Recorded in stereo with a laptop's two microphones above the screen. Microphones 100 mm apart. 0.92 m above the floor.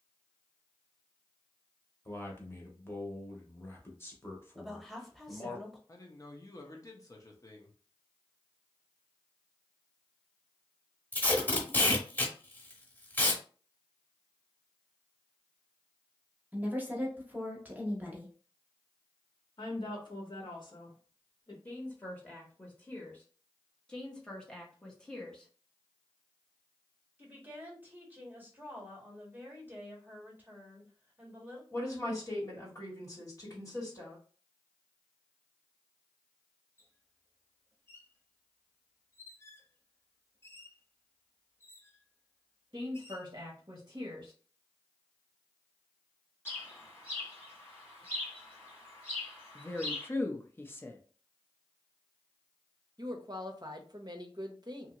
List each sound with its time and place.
2.0 s a man speaking: 25° left (ahead or behind), 0.9 m
4.6 s a woman speaking: centre (ahead or behind), 0.7 m
5.9 s a man speaking: 35° left (ahead or behind), 1.1 m
11.1 s tape being pulled: 20° left (ahead or behind), 0.8 m
16.5 s a woman speaking: 20° right (ahead or behind), 0.9 m
19.6 s a woman speaking: 50° left (ahead or behind), 1.7 m
21.6 s a woman speaking: 15° left (ahead or behind), 0.5 m
23.9 s a woman speaking: 10° left (ahead or behind), 1.2 m
27.2 s a woman speaking: 20° right (ahead or behind), 1.7 m
31.7 s a woman speaking: 35° left (ahead or behind), 2 m
36.8 s a squeak: 25° left (ahead or behind), 0.7 m
42.7 s a woman speaking: 45° right (ahead or behind), 0.8 m
46.5 s a bird: 20° left (ahead or behind), 1.9 m
49.5 s a woman speaking: 20° left (ahead or behind), 0.7 m
53.0 s a woman speaking: 45° right (ahead or behind), 0.7 m